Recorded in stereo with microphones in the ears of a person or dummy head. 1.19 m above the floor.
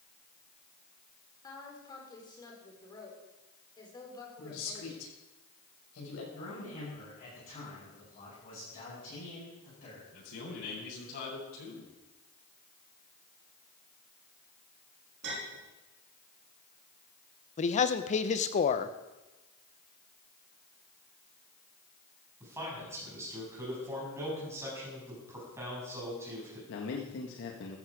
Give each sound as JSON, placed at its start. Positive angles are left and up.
{"t": 1.4, "sound": "a woman speaking", "side_deg": 20, "distance_m": 4.5}
{"t": 4.4, "sound": "a man speaking", "side_deg": 80, "distance_m": 6.5}
{"t": 6.3, "sound": "a man speaking", "side_deg": 45, "distance_m": 9.5}
{"t": 10.1, "sound": "a man speaking", "side_deg": 75, "distance_m": 8.5}
{"t": 15.2, "sound": "a clink", "side_deg": -55, "distance_m": 7.0}
{"t": 17.6, "sound": "a man speaking", "side_deg": 35, "distance_m": 1.0}
{"t": 22.4, "sound": "a man speaking", "side_deg": -15, "distance_m": 7.0}
{"t": 26.7, "sound": "a man speaking", "side_deg": 70, "distance_m": 1.8}